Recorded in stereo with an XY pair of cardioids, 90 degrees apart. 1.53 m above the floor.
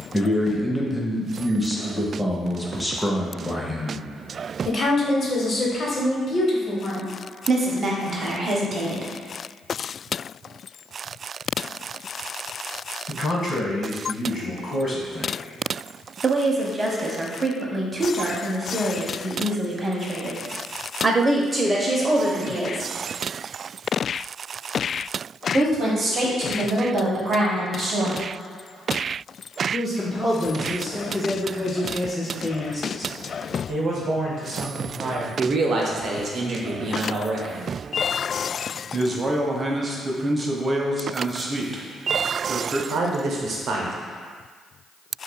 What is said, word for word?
A very independent use of the thumb was prescribed by him. The countenance was a surpassingly beautiful one. Missus McIntyre hesitated. Contrary to the usual course of things, the ways of justice are frequently too dark and mysterious to be easily penetrated. I believe, too, that she is older than he is. Ruth went straight to the little boat aground on the shore. He was compelled then to accept his advertising as his experiences. He was born to something prior. He realizes that he is injured you beyond all reckoning. His Royal Highness the Prince of Wales and Suite. Regard to this with spite.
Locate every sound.
0.1 s a man speaking: 5° left, 0.7 m
4.7 s a woman speaking: 50° left, 1.0 m
7.5 s a woman speaking: 45° right, 0.7 m
13.1 s a man speaking: 45° left, 1.2 m
16.2 s a woman speaking: 25° right, 0.7 m
21.0 s a woman speaking: 25° right, 0.6 m
25.5 s a woman speaking: 60° right, 0.9 m
29.7 s a man speaking: 20° left, 0.5 m
33.7 s a man speaking: 65° right, 0.8 m
35.4 s a man speaking: 60° right, 0.7 m
38.9 s a man speaking: 30° right, 0.7 m
42.9 s a man speaking: 70° right, 0.7 m